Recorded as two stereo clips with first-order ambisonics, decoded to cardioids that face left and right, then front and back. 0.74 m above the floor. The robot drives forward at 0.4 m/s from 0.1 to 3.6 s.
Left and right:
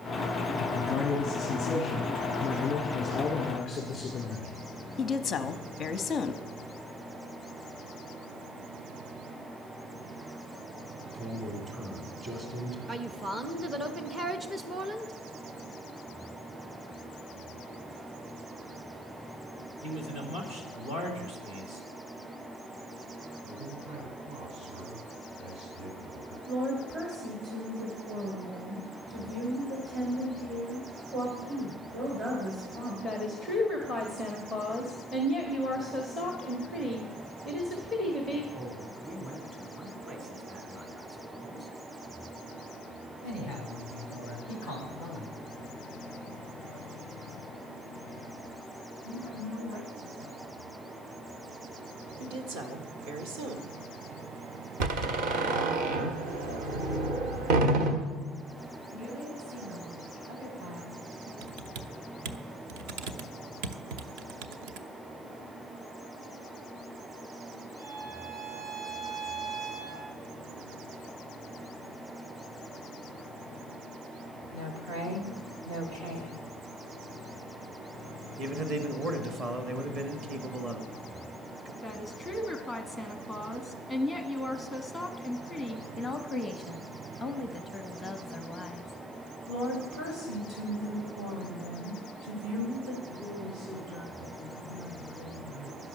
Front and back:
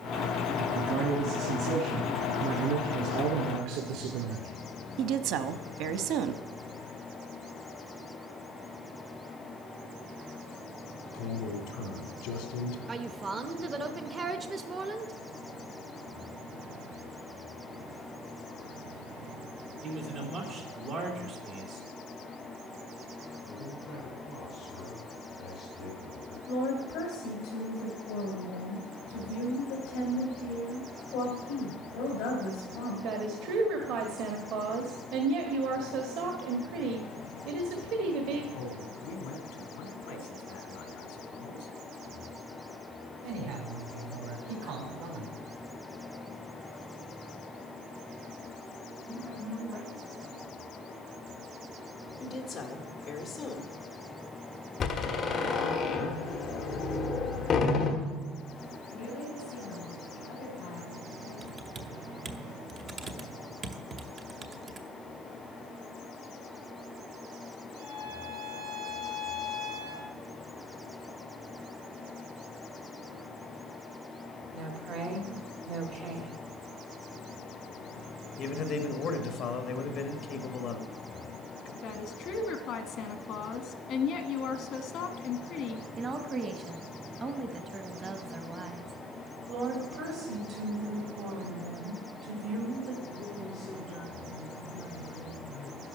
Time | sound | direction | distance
0.6 | a man speaking | 130° left | 1.2 m
5.0 | a woman speaking | 155° left | 0.8 m
11.1 | a man speaking | 25° right | 2.5 m
12.9 | a woman speaking | 145° right | 0.6 m
19.8 | a man speaking | 130° right | 3 m
23.4 | a man speaking | 65° right | 7.5 m
26.5 | a woman speaking | 35° right | 3 m
33.0 | a woman speaking | 170° right | 1.5 m
38.5 | a man speaking | 25° right | 2.5 m
43.2 | a man speaking | 150° right | 5.5 m
49.0 | a woman speaking | 95° right | 6 m
52.2 | a woman speaking | 70° right | 1.8 m
54.8 | a door slam | 65° right | 1.4 m
58.9 | a woman speaking | 55° right | 5.5 m
61.4 | typing on a keyboard | 110° right | 0.7 m
67.8 | a violin | 125° right | 8 m
74.5 | a woman speaking | 130° right | 2.5 m
78.4 | a man speaking | 40° right | 1.2 m
81.8 | a woman speaking | 10° right | 1.2 m
85.9 | a woman speaking | 160° left | 0.8 m
89.5 | a woman speaking | 135° right | 4.5 m
93.1 | a woman speaking | 80° right | 7.5 m